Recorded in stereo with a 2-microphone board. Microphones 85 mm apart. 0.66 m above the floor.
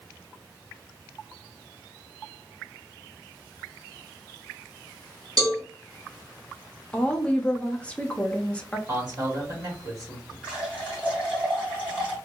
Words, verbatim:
All LibriVox recordings are... Hans held up a necklace.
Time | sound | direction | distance
5.4 | a cowbell | 50° right (ahead or behind) | 1.9 m
6.9 | a woman speaking | 15° left (ahead or behind) | 0.7 m
8.9 | a man speaking | 45° right (ahead or behind) | 1.8 m
10.4 | a running tap | 15° right (ahead or behind) | 2.5 m